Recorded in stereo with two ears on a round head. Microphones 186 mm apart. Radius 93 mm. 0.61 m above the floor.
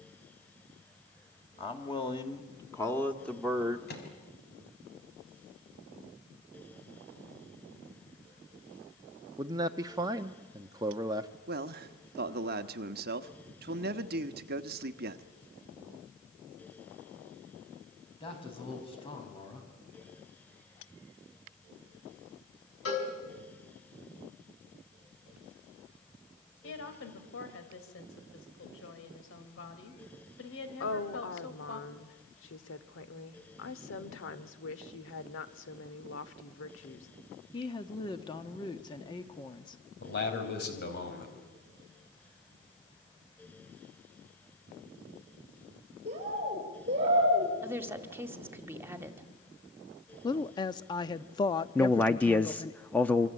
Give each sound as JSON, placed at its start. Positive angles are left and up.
{"t": 1.6, "sound": "a man speaking", "side_deg": 30, "distance_m": 2.5}
{"t": 3.9, "sound": "a microwave", "side_deg": 55, "distance_m": 4.0}
{"t": 9.4, "sound": "a man speaking", "side_deg": -20, "distance_m": 0.6}
{"t": 11.5, "sound": "a man speaking", "side_deg": -50, "distance_m": 1.0}
{"t": 18.2, "sound": "a man speaking", "side_deg": 30, "distance_m": 4.5}
{"t": 22.9, "sound": "a cowbell", "side_deg": 80, "distance_m": 4.5}
{"t": 26.6, "sound": "a woman speaking", "side_deg": 70, "distance_m": 3.5}
{"t": 30.8, "sound": "a woman speaking", "side_deg": 65, "distance_m": 1.7}
{"t": 37.5, "sound": "a woman speaking", "side_deg": 20, "distance_m": 1.1}
{"t": 40.0, "sound": "a man speaking", "side_deg": 55, "distance_m": 4.5}
{"t": 46.0, "sound": "a bird", "side_deg": -30, "distance_m": 8.5}
{"t": 47.6, "sound": "a woman speaking", "side_deg": -10, "distance_m": 1.6}
{"t": 50.2, "sound": "a woman speaking", "side_deg": 20, "distance_m": 0.5}
{"t": 51.8, "sound": "a man speaking", "side_deg": 10, "distance_m": 0.6}